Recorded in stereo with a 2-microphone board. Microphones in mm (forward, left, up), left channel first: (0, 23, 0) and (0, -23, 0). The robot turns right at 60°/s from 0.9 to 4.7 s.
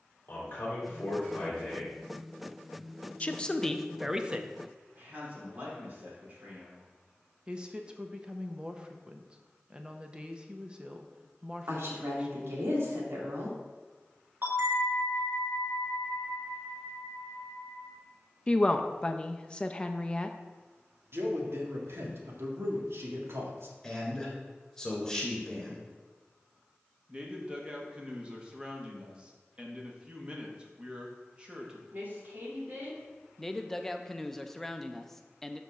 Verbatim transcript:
I'm coming forth by day. Chips and beef very thin. Handsome likeness, said Vesprino. His fits were becoming more frequent, and on the days he was ill, I Marfa should rather think it is, said the Earl. You won't, Bunny, said Henriette. Jill would then repent of the ruin she had caused. And so she began. Native dugout canoes are surrounding us, and in a few minutes we are sure to... Miss Katydid? Native dugout canoes are surrounding us, and...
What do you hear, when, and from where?
0.3 s a man speaking: 115° left, 4 m; by 1.9 s straight behind, 4 m
3.2 s a man speaking: 140° left, 0.6 m; by 4.5 s 140° right, 0.6 m
5.0 s a woman speaking: 35° right (ahead or behind), 3 m
7.5 s a woman speaking: 20° right (ahead or behind), 0.7 m
11.7 s a woman speaking: 70° right (ahead or behind), 2 m
14.4 s a bell: 60° right (ahead or behind), 1.8 m
18.5 s a woman speaking: 20° left (ahead or behind), 0.5 m
21.1 s a man speaking: 65° right (ahead or behind), 1.7 m
23.8 s a man speaking: 10° left (ahead or behind), 3 m
27.1 s a man speaking: 25° right (ahead or behind), 1.4 m
31.9 s a woman speaking: 45° right (ahead or behind), 2.5 m
33.4 s a man speaking: 10° left (ahead or behind), 0.6 m